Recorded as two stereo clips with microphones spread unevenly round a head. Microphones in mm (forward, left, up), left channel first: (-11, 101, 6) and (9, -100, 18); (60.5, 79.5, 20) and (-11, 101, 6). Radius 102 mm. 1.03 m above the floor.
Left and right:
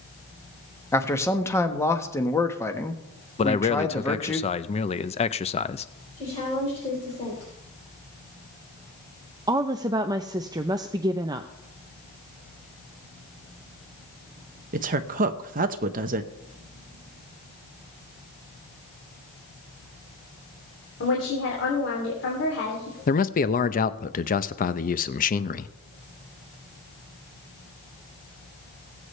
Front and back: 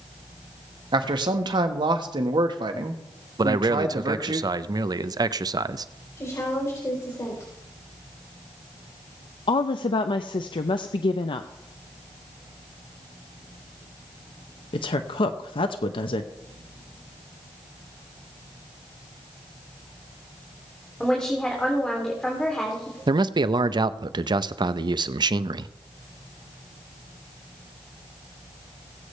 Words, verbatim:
After some time lost in word fighting, but I rarely took exercise merely as exercise. She challenged his dissent. All this about my sister must be given up. It's her cook, that's what does it. And when she had unwound it from her head, he... There must be a large output to justify the use of machinery.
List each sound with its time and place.
0.9 s a man speaking: 175° left, 1.3 m
3.4 s a man speaking: 155° left, 0.6 m
6.2 s a woman speaking: 35° left, 4 m
9.5 s a woman speaking: 10° right, 0.6 m
14.7 s a woman speaking: 30° right, 0.8 m
21.0 s a woman speaking: 65° left, 3 m
23.1 s a man speaking: 145° left, 0.7 m